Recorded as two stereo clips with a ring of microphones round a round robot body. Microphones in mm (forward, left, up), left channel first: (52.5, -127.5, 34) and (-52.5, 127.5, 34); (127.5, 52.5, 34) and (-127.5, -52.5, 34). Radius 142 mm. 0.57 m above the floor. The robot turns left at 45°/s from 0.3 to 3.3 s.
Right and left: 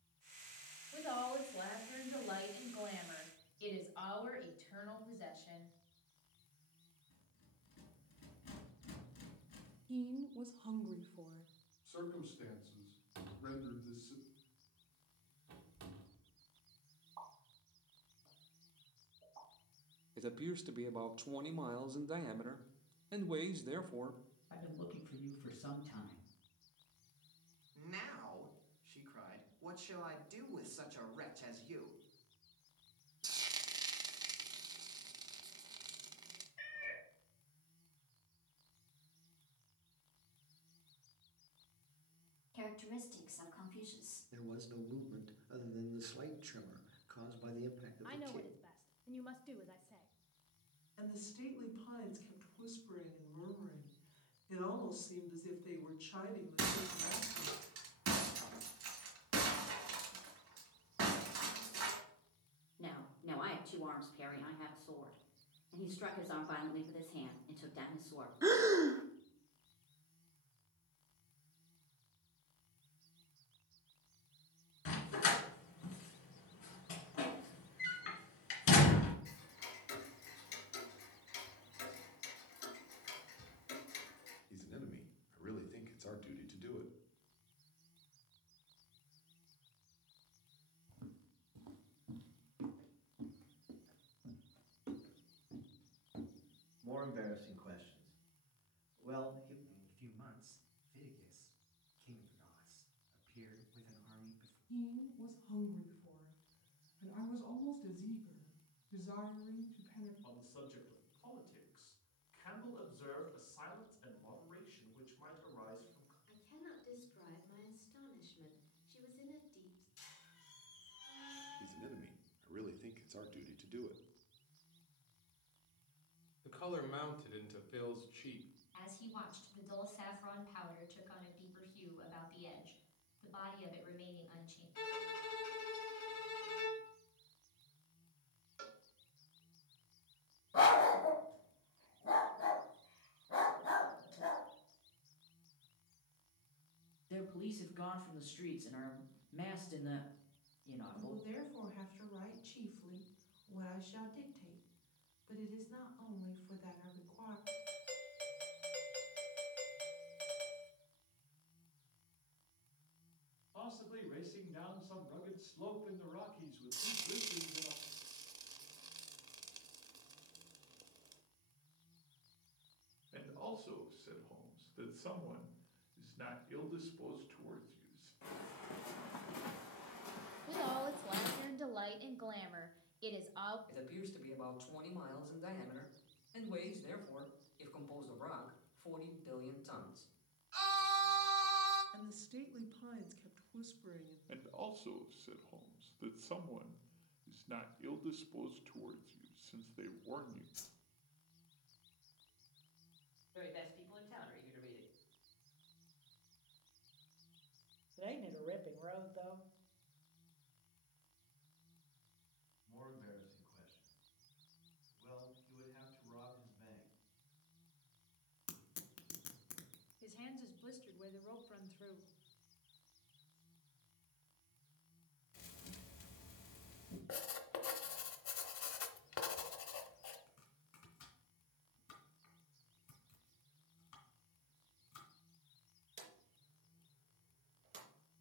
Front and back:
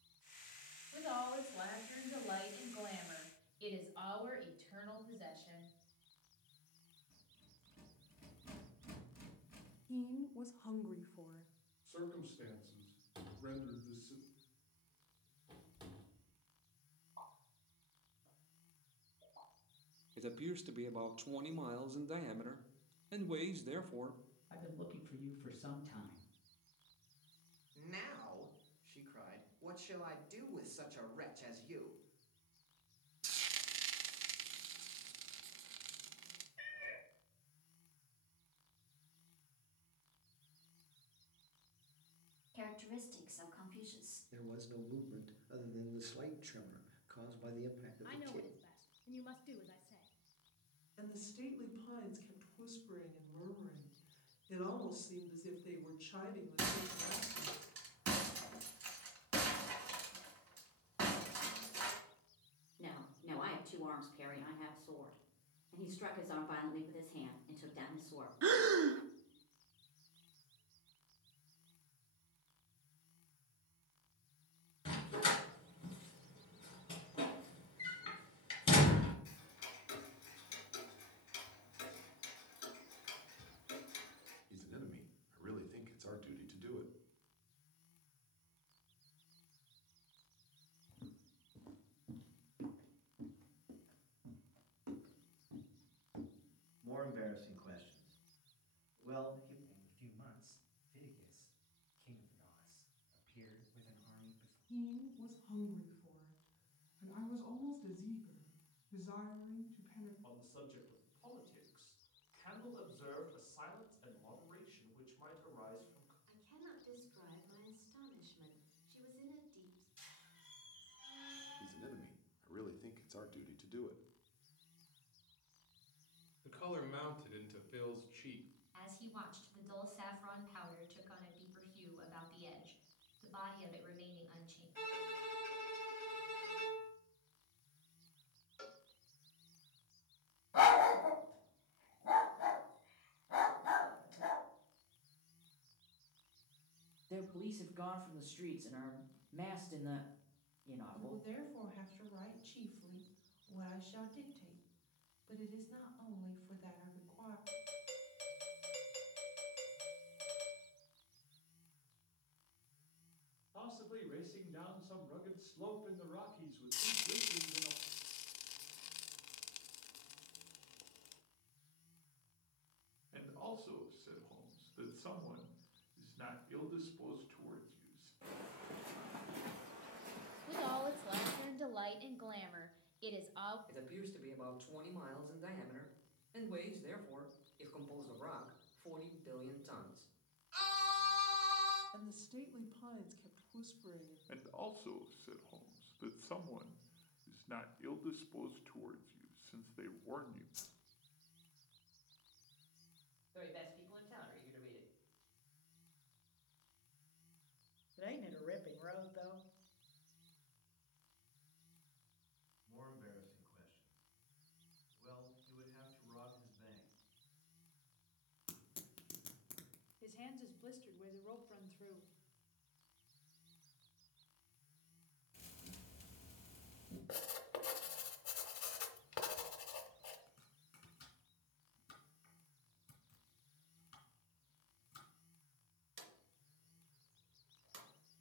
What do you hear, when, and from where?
0.9 s a woman speaking: 25° left, 3 m; by 5.7 s 85° right, 3 m
7.1 s a rattle: 75° right, 4 m
9.9 s a woman speaking: 85° left, 0.7 m
11.8 s a man speaking: 75° right, 3 m
13.2 s a cupboard door: 130° left, 1.5 m
17.2 s a pop: 140° left, 2.5 m
20.2 s a man speaking: 165° left, 0.6 m
24.5 s a man speaking: 45° right, 3.5 m
27.8 s a man speaking: 145° left, 1.7 m
33.2 s frying: 175° right, 0.6 m
36.6 s a cat meowing: 50° right, 4 m
42.5 s a woman speaking: 75° right, 3 m
44.3 s a man speaking: 150° left, 1.5 m
48.0 s a woman speaking: 20° left, 0.6 m
51.0 s a woman speaking: 35° right, 3 m
56.6 s breaking glass: 160° left, 2.5 m
62.8 s a woman speaking: 40° right, 1.4 m
68.4 s breathing: 170° right, 0.7 m
74.8 s a dog barking: 50° right, 2 m
79.2 s ticking: 25° right, 1.8 m
84.5 s a man speaking: 120° right, 1.7 m
90.9 s footsteps: 95° left, 1.2 m; by 96.3 s straight behind, 2.5 m
96.8 s a man speaking: 165° left, 2.5 m
99.6 s a man speaking: 145° left, 4 m
104.7 s a woman speaking: 45° right, 3.5 m
110.2 s a man speaking: 55° right, 4 m
116.3 s a woman speaking: 125° right, 1.8 m
120.0 s a squeak: 75° right, 4 m
121.6 s a man speaking: 85° left, 0.9 m
126.4 s a man speaking: 35° right, 1.5 m
128.7 s a woman speaking: 70° right, 4.5 m
134.8 s a violin: 75° right, 3.5 m
138.6 s a cowbell: 110° left, 0.9 m
140.5 s a dog barking: 15° right, 1.2 m
147.1 s a man speaking: 80° right, 1.1 m
150.9 s a woman speaking: 45° right, 3 m
157.5 s a doorbell: 10° left, 1.8 m
163.5 s a man speaking: 60° right, 2.5 m
166.7 s frying: 35° left, 0.5 m
173.1 s a man speaking: 165° left, 1.7 m
178.2 s footsteps: 85° right, 3 m; by 181.5 s 110° right, 1.2 m
180.5 s a woman speaking: 160° left, 0.7 m
183.7 s a man speaking: 75° right, 2.5 m
190.5 s a scream: 165° left, 4 m
191.9 s a woman speaking: 135° left, 0.9 m
194.3 s a man speaking: 95° left, 0.7 m
200.5 s a whoosh: 10° right, 0.7 m
203.3 s a man speaking: 75° right, 3.5 m
208.0 s a man speaking: 50° left, 0.8 m
212.7 s a man speaking: 70° right, 4.5 m
218.5 s tearing paper: 45° right, 0.8 m
220.0 s a woman speaking: 40° right, 1.1 m
225.3 s a thud: 45° right, 4 m
227.1 s writing: 20° right, 0.9 m
230.3 s chopping: 35° right, 3 m
236.0 s a drawer: straight behind, 2.5 m